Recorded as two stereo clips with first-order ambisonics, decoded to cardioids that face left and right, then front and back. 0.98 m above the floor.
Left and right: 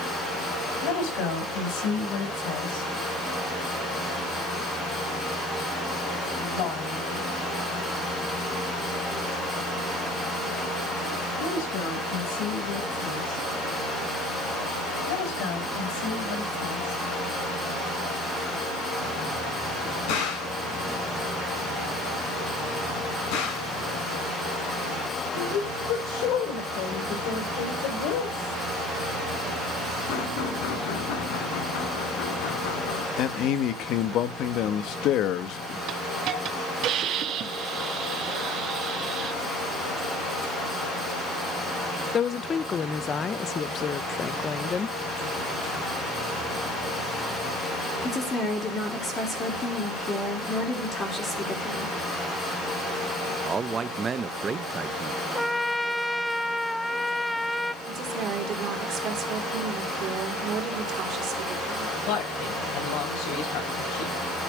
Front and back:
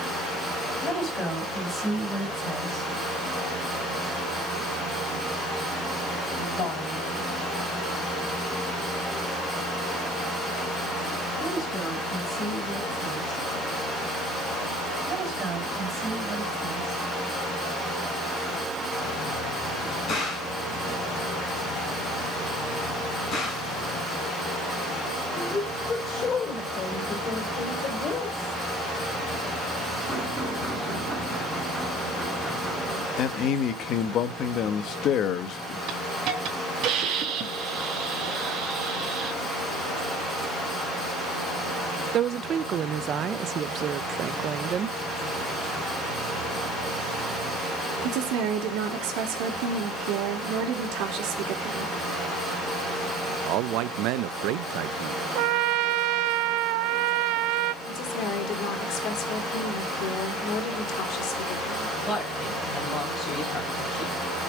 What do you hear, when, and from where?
0.8 s a woman speaking: 70° left, 5 m; by 2.9 s 95° left, 5 m
6.4 s a woman speaking: 55° left, 5.5 m
11.4 s a woman speaking: 70° left, 7.5 m
15.1 s a woman speaking: 110° left, 6 m
20.1 s a gunshot: 60° left, 8 m
25.4 s a woman speaking: 65° left, 3.5 m
30.1 s knocking: 90° left, 5.5 m
33.2 s a man speaking: 50° left, 1.2 m
35.9 s a hiss: 130° right, 3 m
42.1 s a woman speaking: 145° left, 0.6 m
48.0 s a woman speaking: 160° left, 3 m
53.5 s a man speaking: 160° right, 0.5 m
55.4 s a trumpet: straight behind, 0.6 m
57.8 s a woman speaking: 40° right, 2.5 m
62.1 s a man speaking: 75° left, 7.5 m